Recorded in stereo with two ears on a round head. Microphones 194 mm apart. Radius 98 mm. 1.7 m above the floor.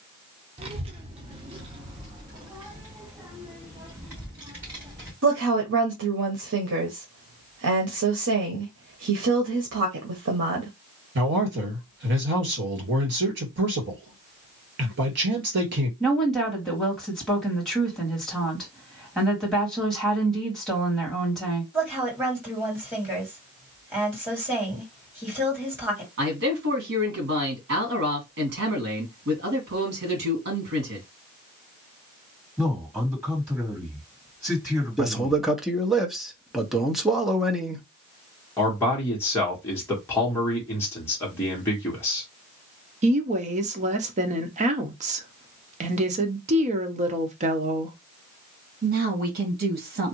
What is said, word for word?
Look how it runs through one's fingers." And so saying, he filled his pocket with the mud. Now Arthur and his household were in search of Percival, and by chance they came. No one doubted that Wilkes had spoken the truth in his taunt, and that the bachelors had indeed stolen their own tang. Look how it runs through one's fingers. And so saying, he filled his pocket. I have therefore herein combined Al Araf and Tamerlane with other poems hitherto unprinted. No, on the contrary. Sit here. Just hold a cup to your lips, but don't swallow any. Our body itself is the palmary instance of the ambiguous. He weighs less than an ounce, and is a dear little fellow. Now we can do something.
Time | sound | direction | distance
0.6 | a child speaking | 25° right (ahead or behind) | 0.8 m
5.2 | a woman speaking | 60° right (ahead or behind) | 1.0 m
11.2 | a man speaking | 55° right (ahead or behind) | 2.5 m
16.0 | a woman speaking | centre (ahead or behind) | 2 m
21.7 | a woman speaking | 10° right (ahead or behind) | 2.5 m
26.2 | a man speaking | 55° right (ahead or behind) | 2 m
32.6 | a man speaking | 10° right (ahead or behind) | 2.5 m
35.0 | a man speaking | centre (ahead or behind) | 0.9 m
38.6 | a man speaking | 10° left (ahead or behind) | 1.4 m
43.0 | a woman speaking | 35° right (ahead or behind) | 0.9 m
48.8 | a woman speaking | 50° right (ahead or behind) | 1.7 m